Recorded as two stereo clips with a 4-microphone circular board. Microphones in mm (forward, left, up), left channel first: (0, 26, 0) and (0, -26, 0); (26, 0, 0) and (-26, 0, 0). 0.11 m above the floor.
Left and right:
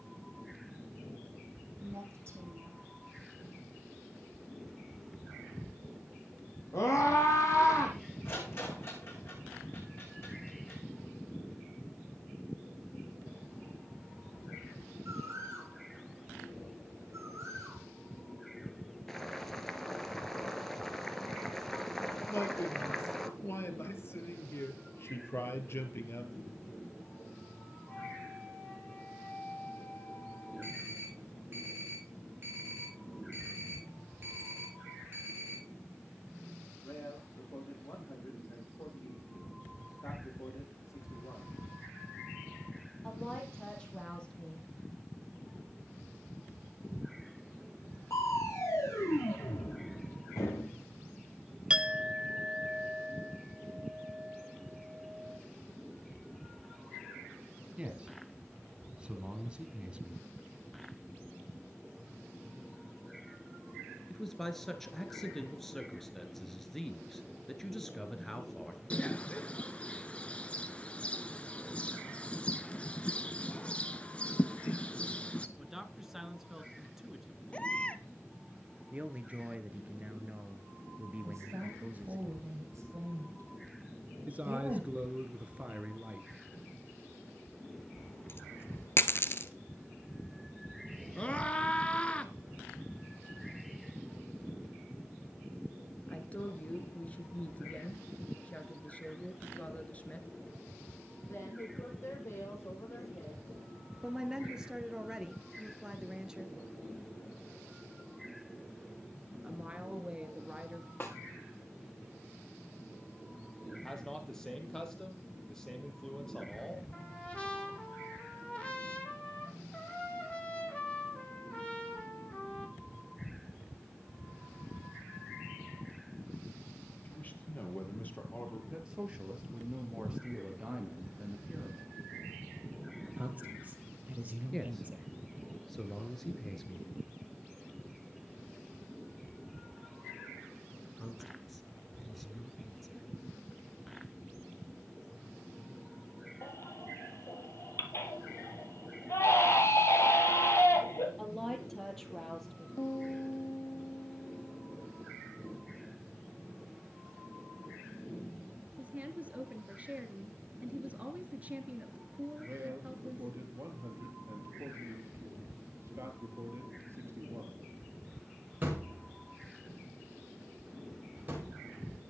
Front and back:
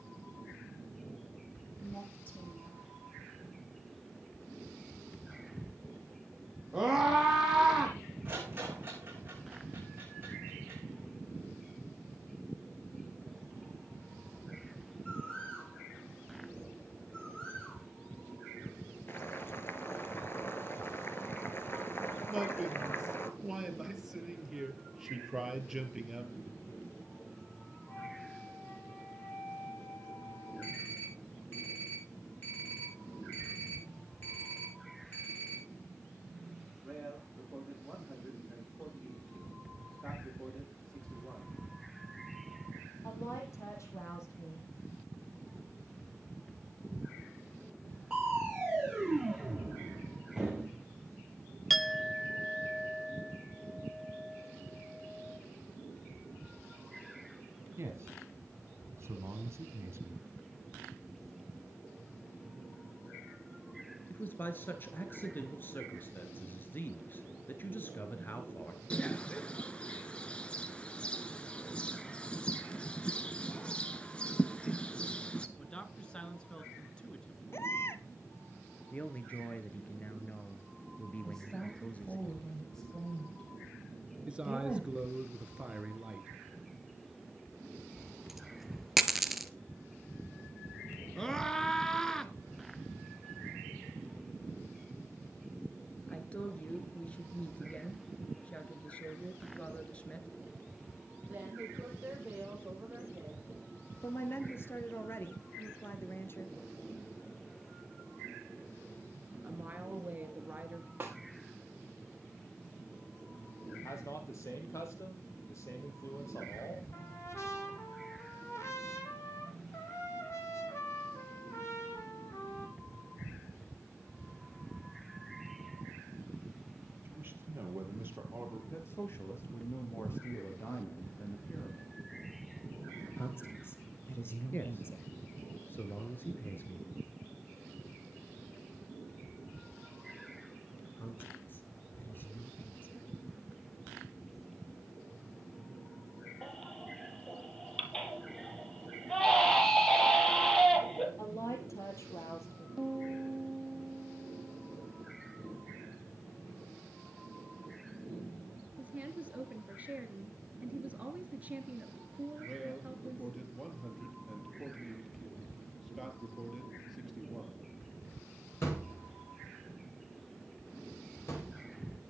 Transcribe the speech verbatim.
Nothing. Ah! My goodness, why am I sitting here? She cried, jumping up. Rail reported one hundred forty. Staff reported fifty-one. A light touch roused me. Yes, so long as he pays me. It was by such accidental circumstances as these that you discovered how far... But Doctor Silence felt intuitive. The only joy that he can now know will be when he composes again. His eyes glowed with a fiery light. Ah! I told you we should meet again, shouted the soldier to Father De Smet. Then they put their veils over their heads. But my men have started already, replied the rancher. A mile away, the rider... Has not the same custom, the same influence on all? Wish to know whether Mister Oliver Pitt, socialist, would no more steal a diamond than the pyramid. Nonsense. That is no yes. answer. So long as he pays me. Nonsense. That is no answer. A light touch roused me. His hand was open for charity, and he was always the champion of the poor Rail and helpless. Reported one hundred forty-eight killed. Scott reported sixty-one.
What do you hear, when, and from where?
1.8 s a woman speaking: 55° right, 6.5 m
6.7 s a scream: 100° left, 6 m
8.2 s a rattle: 130° left, 5.5 m
15.1 s a bird: 70° right, 3.5 m
19.1 s boiling: 10° left, 1.8 m
22.3 s a man speaking: 100° left, 2.5 m
27.9 s a flute: 40° left, 3.5 m
30.6 s an alarm: 50° right, 7.5 m
36.8 s a man speaking: 80° left, 6 m
43.0 s a woman speaking: 20° left, 4.5 m
48.1 s crushing: 100° left, 3 m
51.7 s a clink: 90° right, 0.7 m
57.8 s a man speaking: 155° right, 2.5 m
64.1 s a man speaking: 10° left, 1.4 m
68.9 s a bird: 50° left, 1.0 m
75.6 s a man speaking: 20° right, 1.1 m
77.5 s a baby crying: 25° left, 0.8 m
78.9 s a man speaking: 45° right, 1.5 m
81.2 s a woman speaking: 80° right, 4.5 m
84.3 s a man speaking: 125° right, 1.6 m
88.0 s a dropped coin: 95° left, 1.1 m
91.2 s a scream: 65° left, 1.1 m
96.1 s a woman speaking: 50° left, 2 m
101.3 s a woman speaking: 120° left, 6 m
104.0 s a woman speaking: 15° right, 1.5 m
109.4 s a woman speaking: 145° right, 2 m
111.0 s a snare drum: 130° left, 3 m
113.8 s a man speaking: 10° left, 3.5 m
116.9 s a trumpet: 25° left, 2.5 m
127.0 s a man speaking: 140° left, 3 m
128.7 s a man speaking: 20° right, 2.5 m
133.2 s a woman speaking: 35° right, 2.5 m
134.5 s a man speaking: 10° left, 1.3 m
141.0 s a woman speaking: 5° left, 1.8 m
146.4 s a baby crying: 75° left, 2.5 m
151.2 s a woman speaking: 10° left, 2.5 m
152.8 s a piano: 100° left, 1.4 m
158.8 s a woman speaking: 135° right, 2 m
162.4 s a man speaking: 85° right, 2.5 m
168.6 s a thud: 35° right, 8.5 m